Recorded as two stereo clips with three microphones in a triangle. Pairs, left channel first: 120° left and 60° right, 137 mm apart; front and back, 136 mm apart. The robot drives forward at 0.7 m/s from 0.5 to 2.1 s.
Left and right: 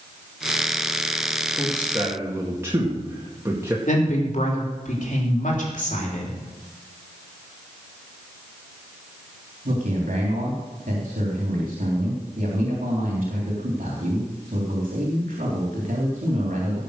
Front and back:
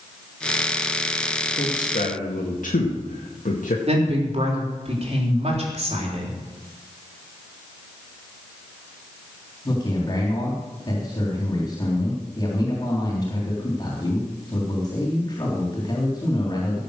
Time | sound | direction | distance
1.6 | a man speaking | 10° left | 2.5 m
3.9 | a woman speaking | 140° left | 3.5 m
9.7 | a man speaking | 60° right | 3.5 m